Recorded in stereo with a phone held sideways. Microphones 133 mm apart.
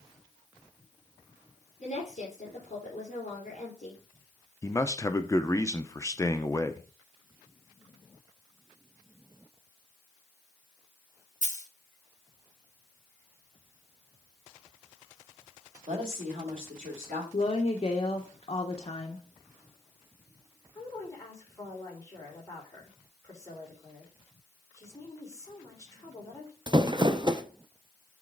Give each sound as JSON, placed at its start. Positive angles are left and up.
{"t": 1.8, "sound": "a woman speaking", "side_deg": 60, "distance_m": 3.5}
{"t": 4.6, "sound": "a man speaking", "side_deg": 20, "distance_m": 0.5}
{"t": 11.4, "sound": "a dropped coin", "side_deg": -60, "distance_m": 1.0}
{"t": 15.9, "sound": "a woman speaking", "side_deg": -80, "distance_m": 2.0}
{"t": 17.3, "sound": "a woman speaking", "side_deg": 40, "distance_m": 0.8}
{"t": 20.8, "sound": "a woman speaking", "side_deg": 20, "distance_m": 3.5}
{"t": 26.7, "sound": "crumpling", "side_deg": -35, "distance_m": 0.6}